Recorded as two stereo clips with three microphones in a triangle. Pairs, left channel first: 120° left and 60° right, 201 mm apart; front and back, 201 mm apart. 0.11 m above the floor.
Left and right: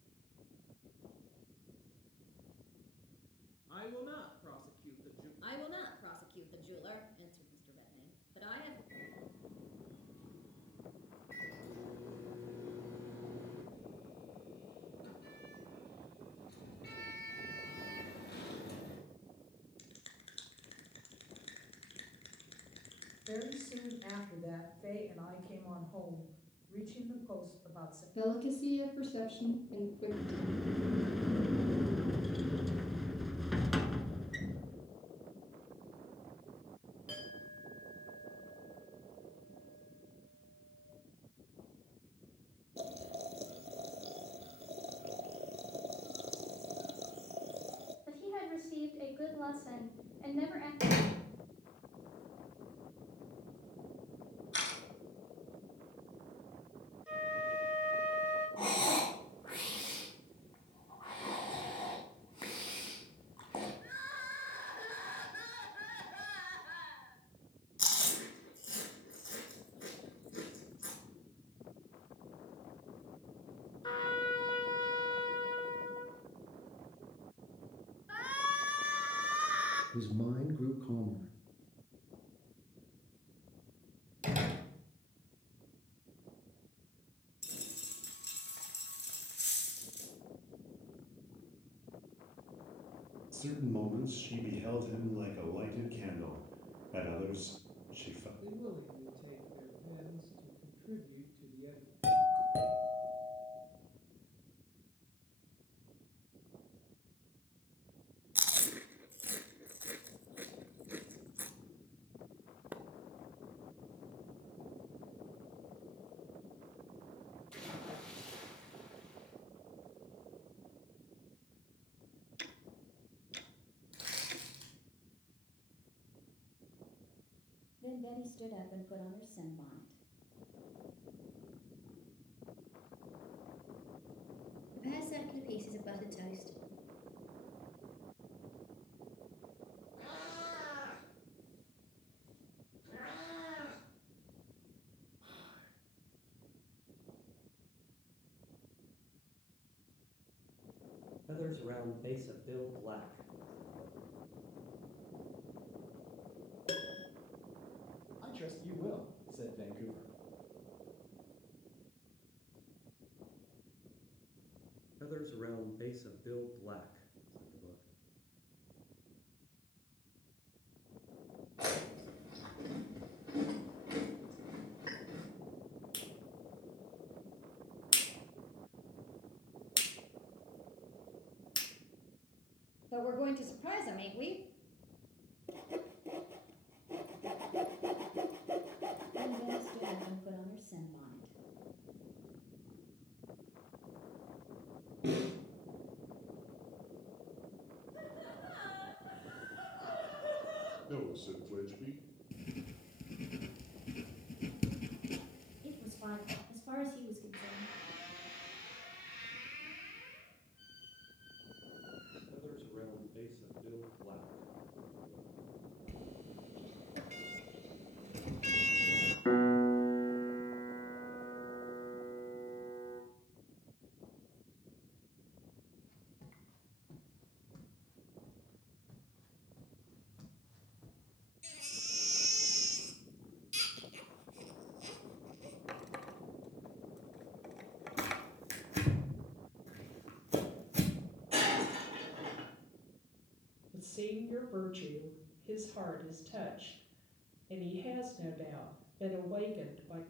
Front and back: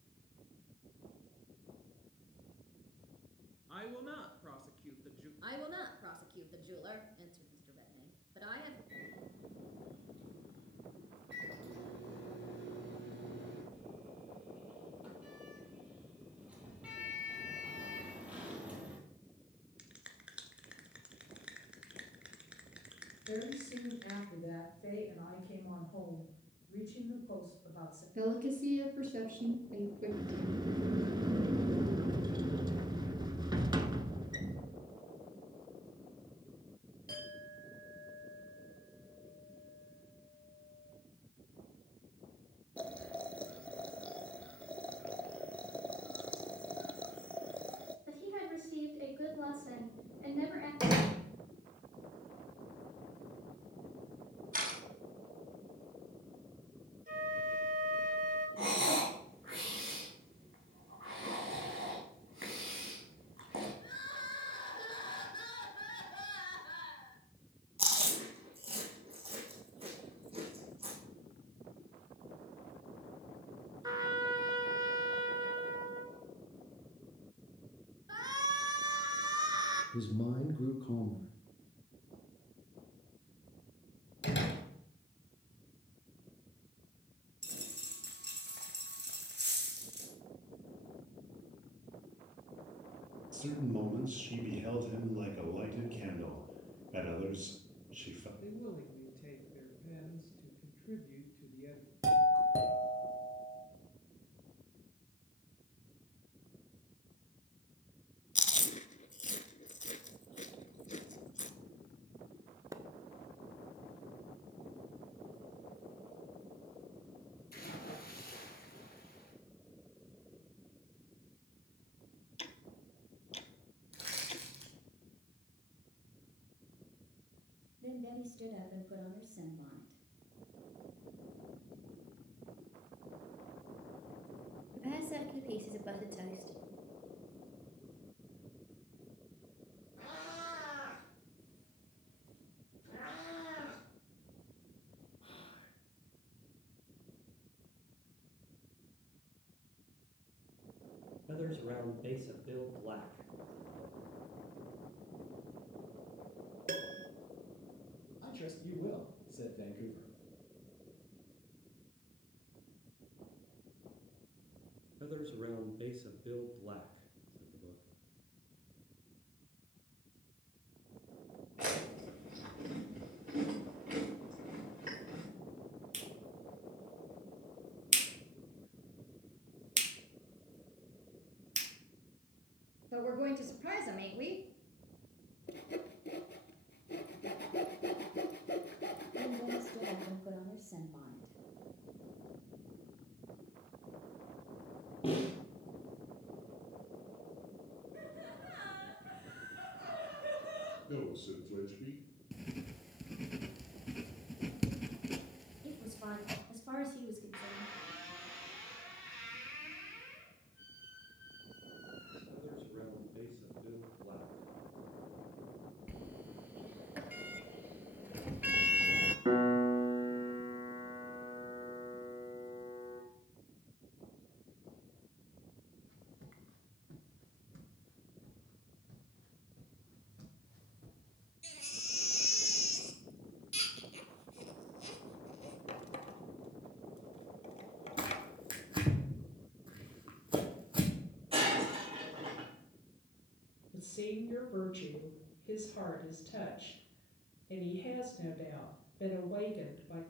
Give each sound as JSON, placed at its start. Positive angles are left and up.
{"t": 3.7, "sound": "a woman speaking", "azimuth_deg": 90, "distance_m": 1.2}
{"t": 5.4, "sound": "a woman speaking", "azimuth_deg": 135, "distance_m": 1.5}
{"t": 8.9, "sound": "a microwave", "azimuth_deg": -160, "distance_m": 3.0}
{"t": 13.7, "sound": "a sliding door", "azimuth_deg": 95, "distance_m": 2.5}
{"t": 19.8, "sound": "a finger snap", "azimuth_deg": 100, "distance_m": 1.4}
{"t": 23.3, "sound": "a woman speaking", "azimuth_deg": 35, "distance_m": 5.0}
{"t": 28.1, "sound": "a woman speaking", "azimuth_deg": 165, "distance_m": 2.0}
{"t": 30.1, "sound": "a sliding door", "azimuth_deg": -150, "distance_m": 0.8}
{"t": 37.1, "sound": "a clink", "azimuth_deg": -145, "distance_m": 3.0}
{"t": 42.8, "sound": "boiling", "azimuth_deg": -75, "distance_m": 0.6}
{"t": 48.1, "sound": "a woman speaking", "azimuth_deg": -160, "distance_m": 6.5}
{"t": 50.8, "sound": "a door slam", "azimuth_deg": -110, "distance_m": 3.0}
{"t": 54.5, "sound": "a camera shutter", "azimuth_deg": 135, "distance_m": 3.0}
{"t": 57.1, "sound": "a flute", "azimuth_deg": -145, "distance_m": 2.5}
{"t": 58.6, "sound": "breathing", "azimuth_deg": -170, "distance_m": 5.0}
{"t": 63.8, "sound": "crying", "azimuth_deg": 50, "distance_m": 2.0}
{"t": 67.8, "sound": "chewing", "azimuth_deg": 120, "distance_m": 3.0}
{"t": 73.8, "sound": "a trumpet", "azimuth_deg": 145, "distance_m": 1.5}
{"t": 78.1, "sound": "a shout", "azimuth_deg": -135, "distance_m": 1.7}
{"t": 79.9, "sound": "a man speaking", "azimuth_deg": 45, "distance_m": 1.5}
{"t": 84.2, "sound": "a door slam", "azimuth_deg": -10, "distance_m": 2.5}
{"t": 87.4, "sound": "a dropped coin", "azimuth_deg": 150, "distance_m": 3.0}
{"t": 93.3, "sound": "a man speaking", "azimuth_deg": -135, "distance_m": 3.0}
{"t": 98.4, "sound": "a man speaking", "azimuth_deg": -5, "distance_m": 1.9}
{"t": 102.0, "sound": "a doorbell", "azimuth_deg": -125, "distance_m": 2.5}
{"t": 108.3, "sound": "chewing", "azimuth_deg": 10, "distance_m": 0.6}
{"t": 112.7, "sound": "a splash", "azimuth_deg": -130, "distance_m": 0.6}
{"t": 117.5, "sound": "a splash", "azimuth_deg": 35, "distance_m": 2.5}
{"t": 122.4, "sound": "ticking", "azimuth_deg": -50, "distance_m": 0.5}
{"t": 123.9, "sound": "crushing", "azimuth_deg": -120, "distance_m": 3.0}
{"t": 127.8, "sound": "a woman speaking", "azimuth_deg": -175, "distance_m": 2.5}
{"t": 134.8, "sound": "a woman speaking", "azimuth_deg": 100, "distance_m": 2.0}
{"t": 140.0, "sound": "a cat meowing", "azimuth_deg": 60, "distance_m": 5.0}
{"t": 145.2, "sound": "whispering", "azimuth_deg": -25, "distance_m": 1.2}
{"t": 151.3, "sound": "a man speaking", "azimuth_deg": -135, "distance_m": 3.5}
{"t": 156.7, "sound": "a piano", "azimuth_deg": 165, "distance_m": 0.7}
{"t": 158.2, "sound": "a man speaking", "azimuth_deg": 35, "distance_m": 3.5}
{"t": 165.0, "sound": "a man speaking", "azimuth_deg": 170, "distance_m": 1.6}
{"t": 171.6, "sound": "chewing", "azimuth_deg": -130, "distance_m": 6.5}
{"t": 175.9, "sound": "a clap", "azimuth_deg": 170, "distance_m": 1.2}
{"t": 182.9, "sound": "a woman speaking", "azimuth_deg": 175, "distance_m": 2.0}
{"t": 185.5, "sound": "sawing", "azimuth_deg": 15, "distance_m": 1.0}
{"t": 189.2, "sound": "a woman speaking", "azimuth_deg": -105, "distance_m": 2.5}
{"t": 195.0, "sound": "a snare drum", "azimuth_deg": -60, "distance_m": 2.0}
{"t": 197.9, "sound": "laughter", "azimuth_deg": -175, "distance_m": 2.5}
{"t": 200.9, "sound": "a man speaking", "azimuth_deg": 25, "distance_m": 3.5}
{"t": 202.3, "sound": "writing", "azimuth_deg": 90, "distance_m": 0.9}
{"t": 205.6, "sound": "a woman speaking", "azimuth_deg": -115, "distance_m": 4.5}
{"t": 207.3, "sound": "a squeak", "azimuth_deg": 85, "distance_m": 4.5}
{"t": 212.3, "sound": "a man speaking", "azimuth_deg": 180, "distance_m": 3.5}
{"t": 215.9, "sound": "a sliding door", "azimuth_deg": -100, "distance_m": 0.8}
{"t": 219.2, "sound": "a piano", "azimuth_deg": 160, "distance_m": 1.7}
{"t": 225.9, "sound": "footsteps", "azimuth_deg": 165, "distance_m": 3.0}
{"t": 231.4, "sound": "a baby crying", "azimuth_deg": -35, "distance_m": 1.2}
{"t": 235.7, "sound": "a running tap", "azimuth_deg": 30, "distance_m": 1.0}
{"t": 238.0, "sound": "tearing paper", "azimuth_deg": -115, "distance_m": 2.0}
{"t": 241.3, "sound": "breaking glass", "azimuth_deg": -120, "distance_m": 2.5}
{"t": 243.7, "sound": "a woman speaking", "azimuth_deg": 0, "distance_m": 3.0}